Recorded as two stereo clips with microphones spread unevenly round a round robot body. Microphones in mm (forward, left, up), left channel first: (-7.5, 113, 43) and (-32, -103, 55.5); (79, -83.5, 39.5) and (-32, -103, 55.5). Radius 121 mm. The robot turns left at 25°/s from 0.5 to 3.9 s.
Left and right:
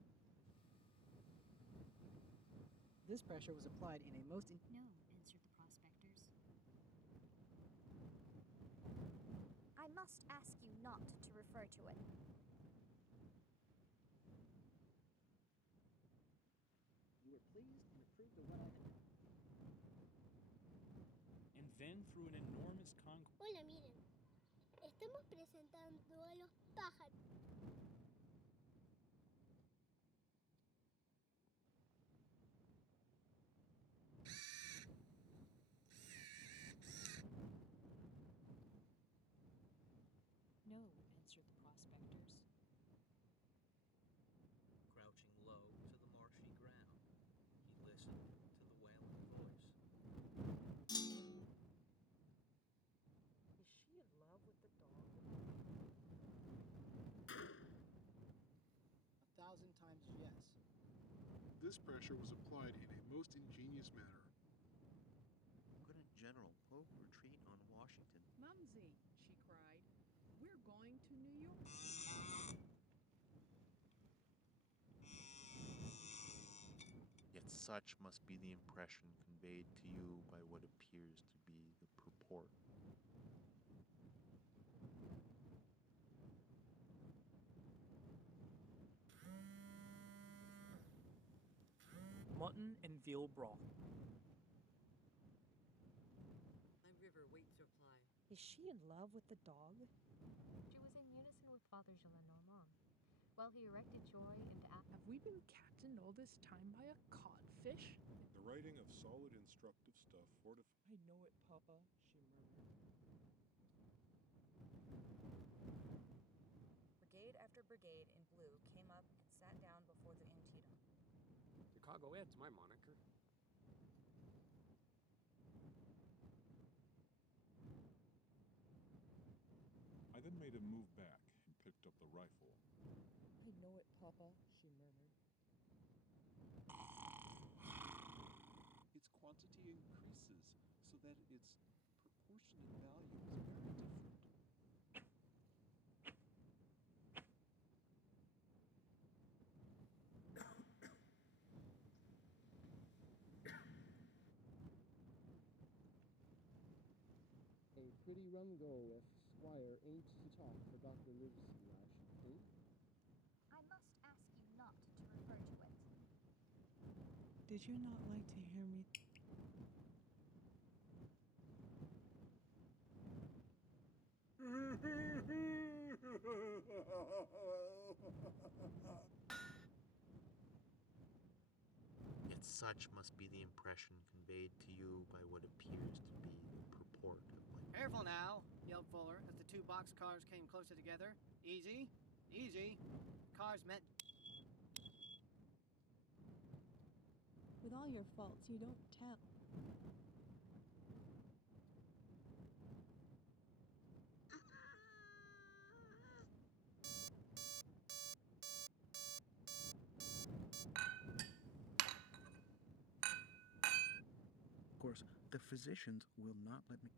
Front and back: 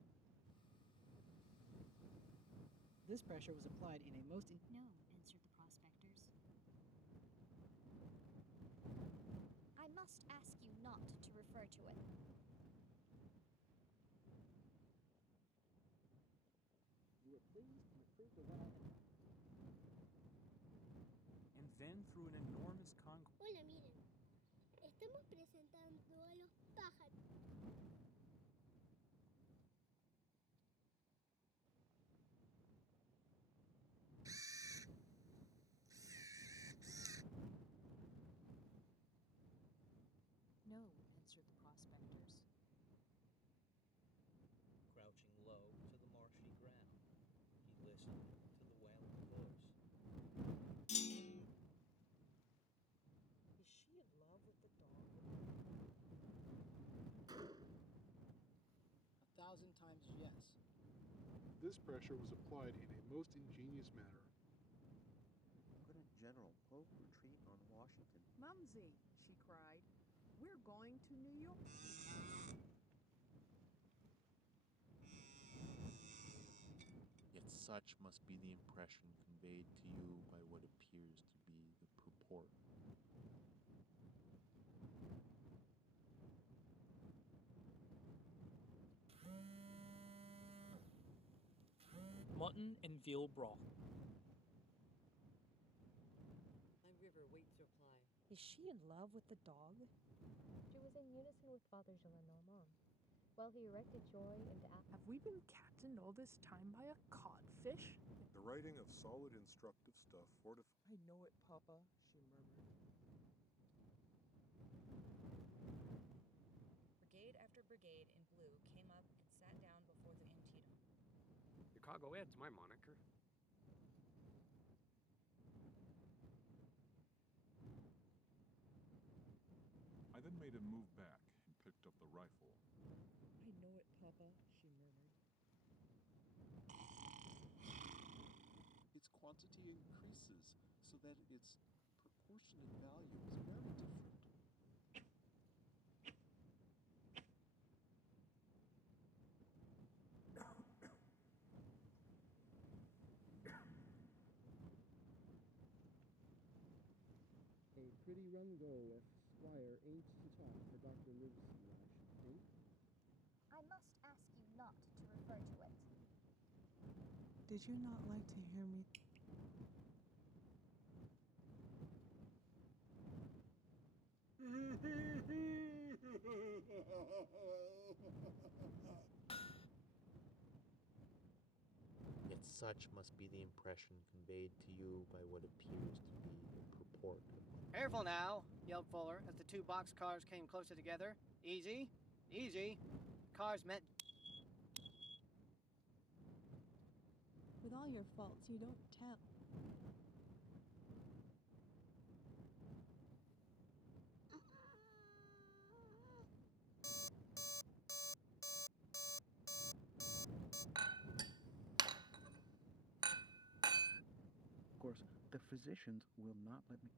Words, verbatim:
This pressure was applied in a most... In no, answered the prospectors. I must ask you not to refer to it. We were pleased and approved the well. And then through an enormous conquest... Hola, miren. Estamos presentando a los pájaros. No, answered the prospectors. Crouching low to the marshy ground, he listened to the wailing voice. Is she in love with the dog? A thousand times yes. This pressure was applied in a most ingenious manner. Couldn't General Polk retreat on Washington? Mumsy, she cried. We're going to New York. Yet such must be the impression conveyed to you by what appears to be the purport. Mutton and veal broth. My river waits reply. Is she in love with the dog? She was in unison with Father Gillenormand, while he erected Joy into Apple. Have we been captained all this time by a codfish? The writing of solid, instructive stuff fortified. I know it, Papa, she murmured. Brigade after brigade in blue came up and sat down before the Antietam. Chicago Ed's my moniker. I then made him move back and picked up the rifle. I know it, Papa, she murmured. Its quantity increases so that its proportionate value is very different. A pretty rum go if Squire ain't to talk for Doctor Livesey, hmm? I must ask you not to refer to it. Did you not like to hear me? Yet such must be the impression conveyed to you by what appears to be the purport of it. Careful now, yelled Fuller as the two boxcars came closer together. Easy, easy. Cars met. With all your faults, you don't tell. Of course, the physicians will not let me...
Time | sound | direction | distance
3.0 | a man speaking | 155° right | ?
4.7 | a woman speaking | 150° right | ?
9.8 | a woman speaking | 175° right | ?
17.2 | a man speaking | 135° left | ?
21.6 | a man speaking | 50° left | ?
23.4 | a child speaking | 175° left | ?
34.2 | a camera shutter | 115° right | ?
40.6 | a woman speaking | 35° left | ?
44.9 | a man speaking | 50° left | ?
50.9 | a clunk | 10° left | ?
53.6 | a woman speaking | straight ahead | ?
57.3 | a gunshot | 120° left | ?
59.2 | a man speaking | 25° right | ?
61.6 | a man speaking | 100° left | ?
65.8 | a man speaking | 75° left | ?
68.4 | a woman speaking | 50° right | ?
71.7 | a squeak | 145° left | ?
77.3 | a man speaking | 165° left | ?
89.1 | a phone buzzing | 135° right | ?
92.3 | a man speaking | 15° right | ?
96.8 | a man speaking | 45° left | ?
98.3 | a woman speaking | 150° right | ?
100.7 | a woman speaking | 75° left | ?
104.9 | a woman speaking | 100° right | ?
108.3 | a man speaking | 45° right | ?
110.8 | a woman speaking | 40° right | ?
117.0 | a woman speaking | 175° right | ?
121.8 | a man speaking | 40° right | ?
130.1 | a man speaking | 95° left | ?
133.4 | a woman speaking | 155° left | ?
136.7 | snoring | 175° right | ?
138.9 | a man speaking | 30° right | ?
144.9 | a whoosh | straight behind | ?
150.3 | a cough | 70° left | ?
157.8 | a man speaking | 150° left | ?
163.5 | a woman speaking | 110° right | ?
167.5 | a woman speaking | 120° right | ?
168.9 | dripping | 135° left | ?
174.4 | laughter | 160° left | ?
179.3 | hammering | straight ahead | ?
182.3 | a man speaking | 65° left | ?
187.7 | a man speaking | 85° right | ?
194.0 | a squeak | 155° right | ?
197.6 | a woman speaking | 25° left | ?
204.3 | a scream | 120° left | ?
206.8 | an alarm clock | 55° right | ?
210.8 | a clink | 115° right | ?
214.8 | a man speaking | 105° left | ?